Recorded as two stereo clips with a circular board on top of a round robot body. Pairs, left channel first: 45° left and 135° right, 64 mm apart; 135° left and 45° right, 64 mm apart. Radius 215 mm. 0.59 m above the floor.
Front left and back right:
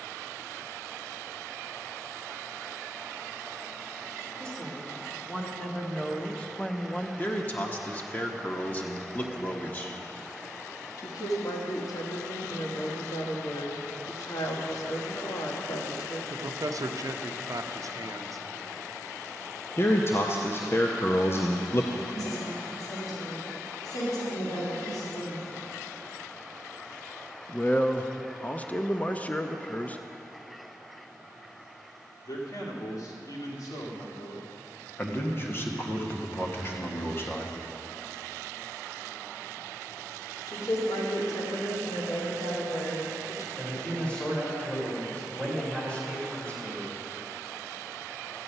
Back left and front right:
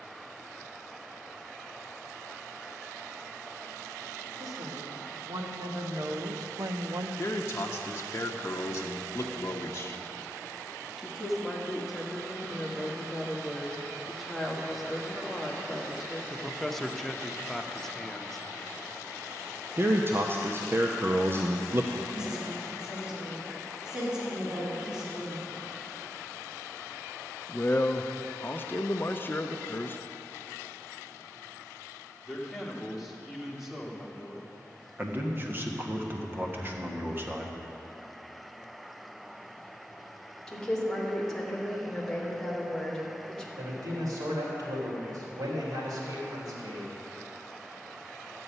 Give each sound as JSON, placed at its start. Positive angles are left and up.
{"t": 4.4, "sound": "a woman speaking", "azimuth_deg": -30, "distance_m": 2.0}
{"t": 7.2, "sound": "a man speaking", "azimuth_deg": 100, "distance_m": 1.0}
{"t": 11.0, "sound": "a woman speaking", "azimuth_deg": 40, "distance_m": 1.7}
{"t": 16.3, "sound": "a man speaking", "azimuth_deg": -140, "distance_m": 0.8}
{"t": 19.8, "sound": "a man speaking", "azimuth_deg": 5, "distance_m": 0.8}
{"t": 22.1, "sound": "a woman speaking", "azimuth_deg": 35, "distance_m": 3.0}
{"t": 27.5, "sound": "a man speaking", "azimuth_deg": 100, "distance_m": 0.8}
{"t": 32.2, "sound": "a man speaking", "azimuth_deg": 45, "distance_m": 2.5}
{"t": 35.0, "sound": "a man speaking", "azimuth_deg": 0, "distance_m": 1.6}
{"t": 40.5, "sound": "a woman speaking", "azimuth_deg": 55, "distance_m": 2.5}
{"t": 43.6, "sound": "a man speaking", "azimuth_deg": -25, "distance_m": 3.5}